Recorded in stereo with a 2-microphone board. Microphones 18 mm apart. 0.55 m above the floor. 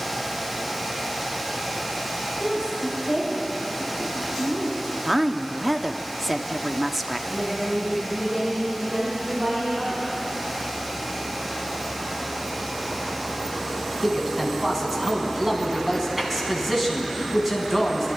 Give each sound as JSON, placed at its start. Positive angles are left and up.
{"t": 2.4, "sound": "a woman speaking", "side_deg": -75, "distance_m": 3.5}
{"t": 5.0, "sound": "a woman speaking", "side_deg": -10, "distance_m": 0.7}
{"t": 7.3, "sound": "a woman speaking", "side_deg": -50, "distance_m": 5.0}
{"t": 14.0, "sound": "a man speaking", "side_deg": -10, "distance_m": 3.5}